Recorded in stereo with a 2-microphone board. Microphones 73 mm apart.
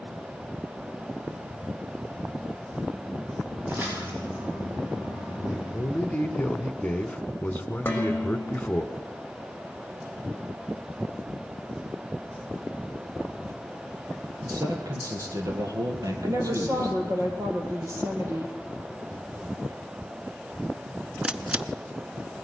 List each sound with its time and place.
3.6 s a splash: 30° right (ahead or behind), 9.5 m
5.5 s a man speaking: 20° left (ahead or behind), 1.7 m
7.8 s dishes clattering: 25° left (ahead or behind), 5.5 m
14.4 s a man speaking: 50° right (ahead or behind), 4.5 m
16.2 s a woman speaking: 40° right (ahead or behind), 5 m
21.2 s a camera shutter: 10° right (ahead or behind), 0.7 m